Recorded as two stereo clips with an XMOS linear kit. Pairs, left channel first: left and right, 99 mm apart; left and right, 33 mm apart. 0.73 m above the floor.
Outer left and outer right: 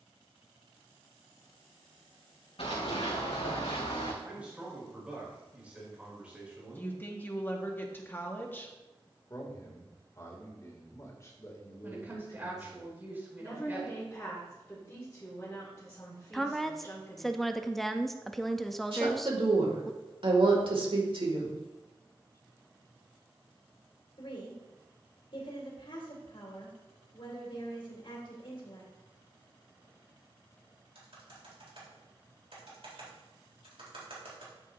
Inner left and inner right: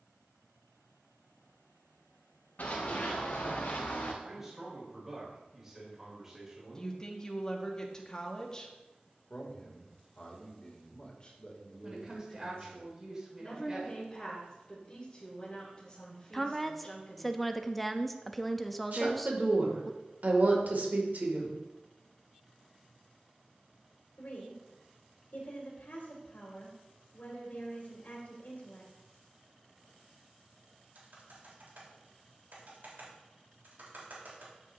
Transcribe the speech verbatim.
I'm strong for Buck, he said Do you conversationally. think you will ever get to college? I'm getting much that he When it comes to actual use, we don't Never get it. made paths, but these two went out to some feast and Comrades, drunken. said one of the condemned, appealing to the Shut soldiers. the door. I want to speak to you. three. If it is a passive power, whether there is an active intellect.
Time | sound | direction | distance
2.6 | running footsteps | 60° left (ahead or behind) | 4 m
4.2 | a man speaking | 15° right (ahead or behind) | 3 m
6.8 | a woman speaking | 20° left (ahead or behind) | 1.2 m
9.3 | a man speaking | 35° left (ahead or behind) | 2.5 m
11.8 | a woman speaking | 25° right (ahead or behind) | 2.5 m
13.4 | a woman speaking | 25° left (ahead or behind) | 1.9 m
16.3 | a woman speaking | centre (ahead or behind) | 0.6 m
18.9 | a woman speaking | 60° right (ahead or behind) | 2.5 m
24.2 | a woman speaking | 60° left (ahead or behind) | 2.5 m
30.9 | typing on a keyboard | 75° right (ahead or behind) | 3.5 m